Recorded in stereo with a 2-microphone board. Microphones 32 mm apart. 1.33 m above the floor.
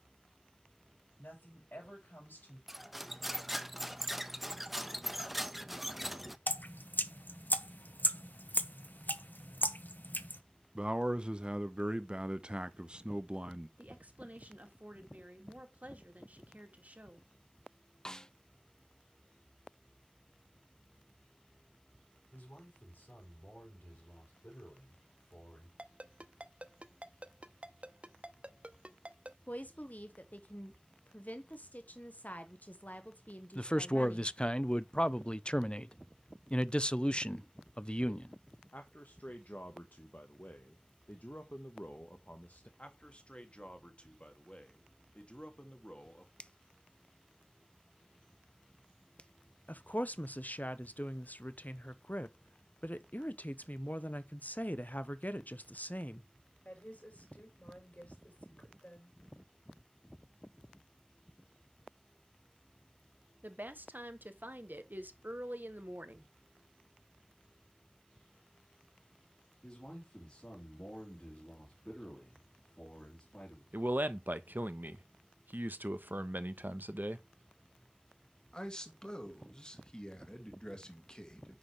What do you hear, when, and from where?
1.2 s a woman speaking: 75° left (ahead or behind), 6 m
2.7 s cutlery clinking: 10° right (ahead or behind), 0.7 m
6.5 s dripping: 75° left (ahead or behind), 1.0 m
10.8 s a man speaking: 30° right (ahead or behind), 0.6 m
13.8 s a woman speaking: 50° right (ahead or behind), 2 m
18.1 s a snare drum: 15° left (ahead or behind), 0.6 m
22.3 s a man speaking: 70° left (ahead or behind), 6 m
25.8 s a ringtone: 45° right (ahead or behind), 0.8 m
29.5 s a woman speaking: 60° left (ahead or behind), 1.0 m
33.5 s a man speaking: 30° left (ahead or behind), 0.5 m
38.7 s a man speaking: 60° left (ahead or behind), 1.2 m
42.8 s a man speaking: 40° left (ahead or behind), 1.9 m
46.4 s a finger snap: 30° left (ahead or behind), 0.6 m
49.7 s a woman speaking: 60° left (ahead or behind), 0.8 m
56.6 s a woman speaking: 55° left (ahead or behind), 5 m
63.4 s a woman speaking: 70° right (ahead or behind), 1.2 m
69.6 s a man speaking: 45° left (ahead or behind), 3 m
73.7 s a man speaking: 80° right, 1.0 m
78.5 s a man speaking: 30° left (ahead or behind), 2 m